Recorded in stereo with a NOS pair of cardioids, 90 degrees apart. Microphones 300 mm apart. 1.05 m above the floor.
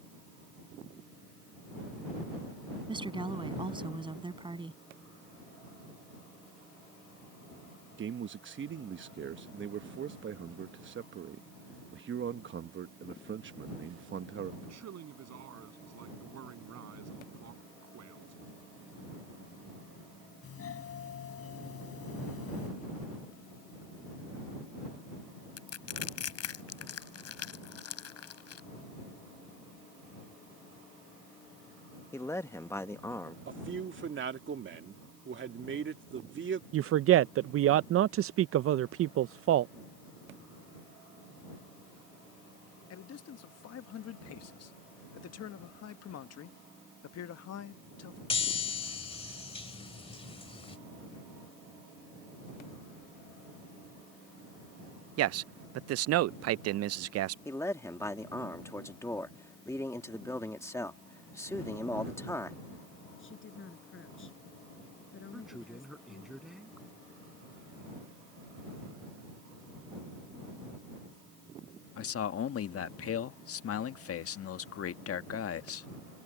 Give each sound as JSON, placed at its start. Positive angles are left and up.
{"t": 2.9, "sound": "a woman speaking", "azimuth_deg": -15}
{"t": 8.0, "sound": "a man speaking", "azimuth_deg": -45}
{"t": 14.6, "sound": "a man speaking", "azimuth_deg": -65}
{"t": 20.4, "sound": "a doorbell", "azimuth_deg": 55}
{"t": 25.6, "sound": "crushing", "azimuth_deg": 60}
{"t": 32.1, "sound": "a man speaking", "azimuth_deg": 10}
{"t": 33.5, "sound": "a man speaking", "azimuth_deg": -45}
{"t": 36.7, "sound": "a woman speaking", "azimuth_deg": -50}
{"t": 42.9, "sound": "a man speaking", "azimuth_deg": 65}
{"t": 48.3, "sound": "a chime", "azimuth_deg": 20}
{"t": 55.2, "sound": "a man speaking", "azimuth_deg": -65}
{"t": 57.5, "sound": "a man speaking", "azimuth_deg": 10}
{"t": 63.2, "sound": "a woman speaking", "azimuth_deg": 45}
{"t": 65.3, "sound": "a man speaking", "azimuth_deg": 0}
{"t": 72.0, "sound": "a man speaking", "azimuth_deg": 55}